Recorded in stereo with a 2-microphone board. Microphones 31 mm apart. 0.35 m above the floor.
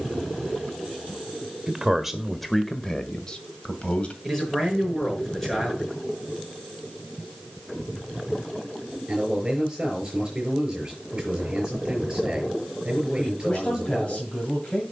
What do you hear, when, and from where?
1.7 s a man speaking: 20° right (ahead or behind), 1.2 m; by 4.1 s 40° left (ahead or behind), 2.0 m
4.2 s a man speaking: 10° left (ahead or behind), 5.5 m
9.1 s a man speaking: 20° right (ahead or behind), 5.5 m
13.2 s a man speaking: 30° left (ahead or behind), 2.5 m